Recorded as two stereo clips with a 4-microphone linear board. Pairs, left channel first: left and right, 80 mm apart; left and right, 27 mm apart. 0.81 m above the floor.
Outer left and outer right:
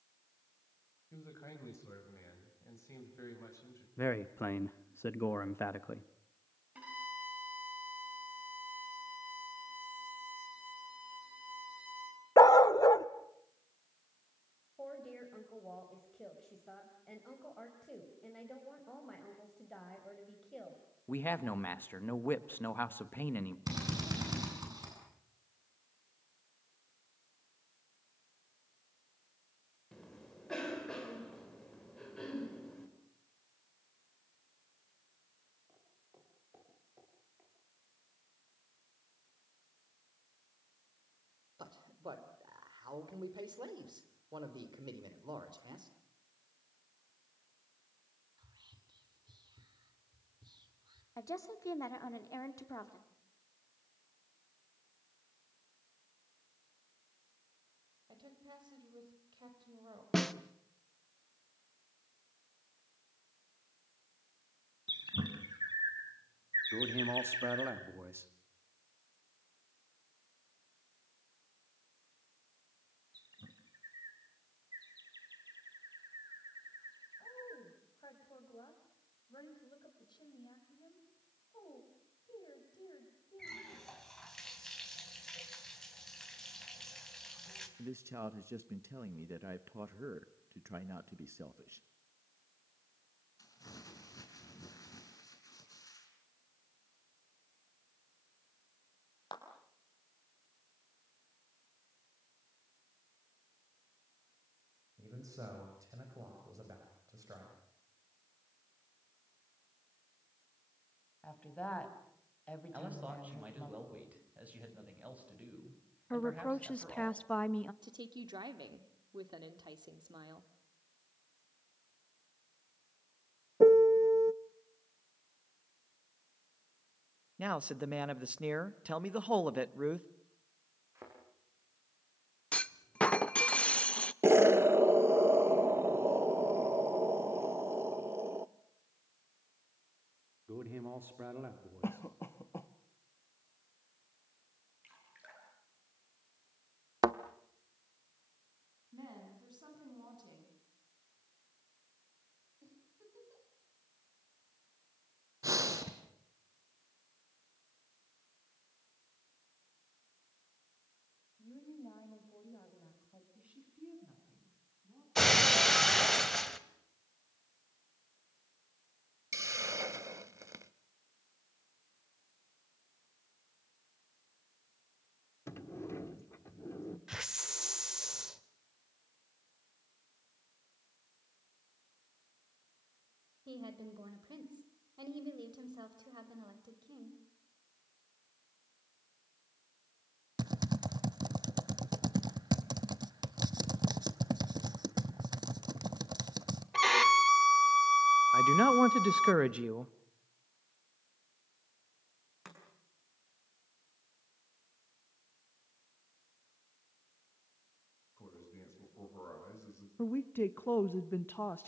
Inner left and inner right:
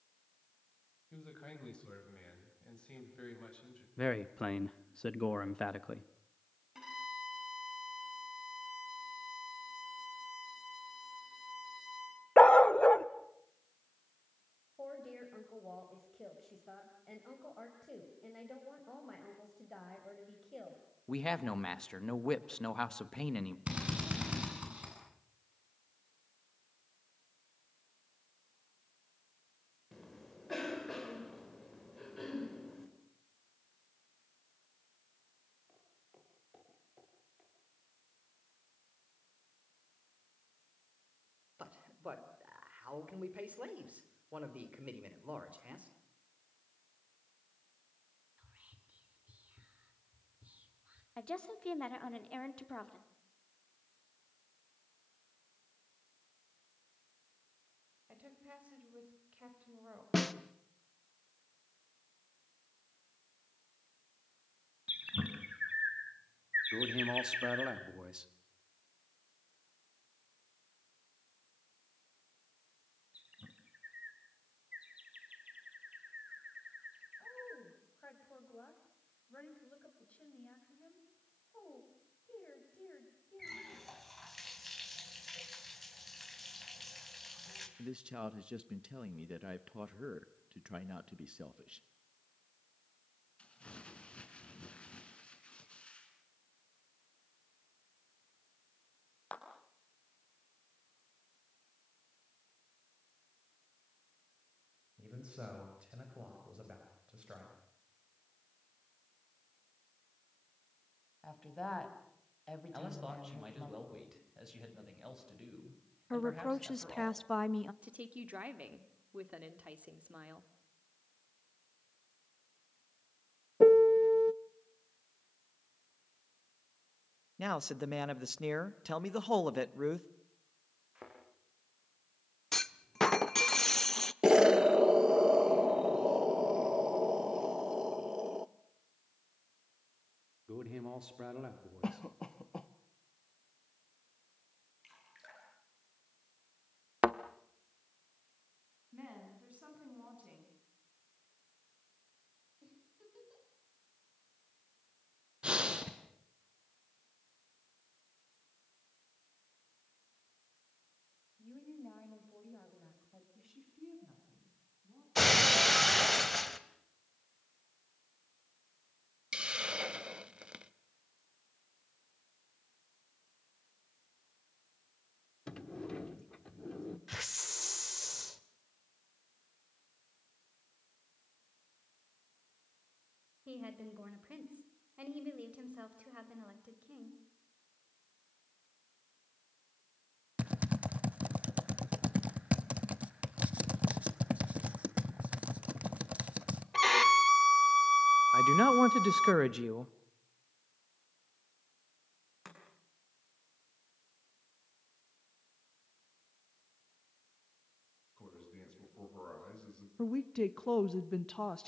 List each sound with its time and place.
1.1 s a man speaking: 40° left (ahead or behind), 6 m
4.0 s a man speaking: 30° left (ahead or behind), 0.6 m
6.8 s a violin: 20° right (ahead or behind), 7.5 m
12.4 s a dog barking: 55° left (ahead or behind), 0.7 m
14.8 s a woman speaking: 5° left (ahead or behind), 3.5 m
21.1 s a man speaking: 25° left (ahead or behind), 1.2 m
23.7 s a drill: 60° right (ahead or behind), 9 m
29.9 s a cough: 5° left (ahead or behind), 4 m
35.7 s footsteps: 35° right (ahead or behind), 7 m; by 37.5 s 30° right (ahead or behind), 8.5 m
41.6 s a man speaking: 75° right (ahead or behind), 3 m
48.4 s whispering: 75° right (ahead or behind), 2.5 m
51.2 s a woman speaking: 45° left (ahead or behind), 2.5 m
58.1 s a woman speaking: 80° right, 4 m
60.1 s a snare drum: 5° left (ahead or behind), 1.0 m
64.9 s a bird: 70° right (ahead or behind), 2.5 m
66.7 s a man speaking: 35° right (ahead or behind), 1.9 m
73.1 s a bird: 60° right (ahead or behind), 2 m
77.2 s a woman speaking: 75° left (ahead or behind), 6 m
83.4 s a running tap: 5° left (ahead or behind), 3.5 m
87.8 s a man speaking: 35° right (ahead or behind), 0.9 m
93.4 s crumpling: 50° left (ahead or behind), 4 m
99.3 s a clap: 75° left (ahead or behind), 5.5 m
105.0 s a man speaking: 50° right (ahead or behind), 5 m
111.2 s a woman speaking: 15° left (ahead or behind), 4.5 m
112.7 s a man speaking: 20° right (ahead or behind), 6 m
116.1 s a woman speaking: 15° left (ahead or behind), 0.9 m
117.8 s a woman speaking: 70° right (ahead or behind), 1.7 m
123.6 s a piano: 45° right (ahead or behind), 0.5 m
127.4 s a man speaking: 15° right (ahead or behind), 0.8 m
130.9 s a thud: 40° right (ahead or behind), 7.5 m
132.5 s a clunk: 15° left (ahead or behind), 0.6 m
134.2 s an explosion: 35° right (ahead or behind), 0.7 m
140.5 s a man speaking: 30° right (ahead or behind), 1.9 m
141.8 s a cough: 35° left (ahead or behind), 1.0 m
144.8 s dripping: 20° right (ahead or behind), 8.5 m
147.0 s a thud: 55° right (ahead or behind), 0.9 m
148.9 s a woman speaking: 75° right (ahead or behind), 8 m
152.6 s a giggle: 35° right (ahead or behind), 7 m
155.4 s breathing: 45° right (ahead or behind), 2.5 m
161.4 s a woman speaking: 55° left (ahead or behind), 6 m
163.3 s a woman speaking: 15° right (ahead or behind), 8.5 m
165.2 s breaking glass: 5° left (ahead or behind), 1.3 m
169.3 s a hiss: 40° right (ahead or behind), 0.6 m
175.5 s a sliding door: 35° left (ahead or behind), 1.2 m
177.1 s a hiss: 10° right (ahead or behind), 1.1 m
183.5 s a woman speaking: 75° right (ahead or behind), 3.5 m
190.4 s typing on a keyboard: 65° right (ahead or behind), 0.8 m
196.7 s a violin: 5° left (ahead or behind), 0.7 m
198.3 s a man speaking: 15° right (ahead or behind), 0.8 m
202.4 s chopping: 5° right (ahead or behind), 7 m
208.2 s a man speaking: 35° left (ahead or behind), 6 m
210.0 s a woman speaking: 25° left (ahead or behind), 0.9 m